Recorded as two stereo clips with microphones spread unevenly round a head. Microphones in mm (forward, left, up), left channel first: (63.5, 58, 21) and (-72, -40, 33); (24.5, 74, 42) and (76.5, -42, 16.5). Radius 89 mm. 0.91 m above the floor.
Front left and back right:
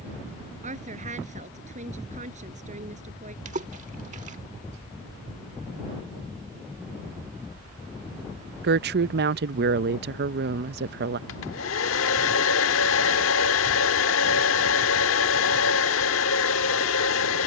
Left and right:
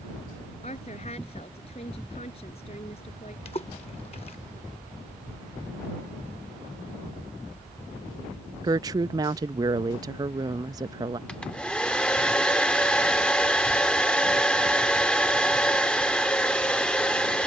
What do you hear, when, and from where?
0.6 s a woman speaking: 170° left
3.5 s a splash: 170° left
8.6 s a woman speaking: 125° right
11.3 s a hair dryer: 35° left